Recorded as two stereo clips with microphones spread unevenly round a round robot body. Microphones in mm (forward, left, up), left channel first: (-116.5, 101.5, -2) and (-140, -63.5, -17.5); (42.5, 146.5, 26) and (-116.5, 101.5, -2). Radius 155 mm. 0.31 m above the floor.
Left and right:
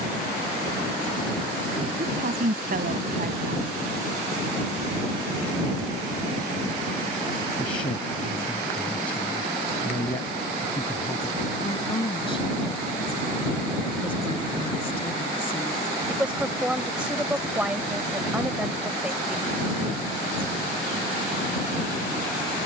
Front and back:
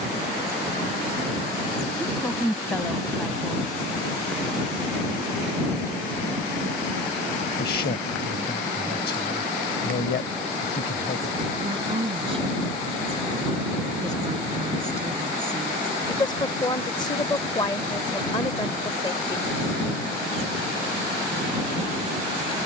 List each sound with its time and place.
2.0 s a woman speaking: 70° right
7.6 s a man speaking: 10° left
11.6 s a woman speaking: 140° left
16.1 s a woman speaking: 30° right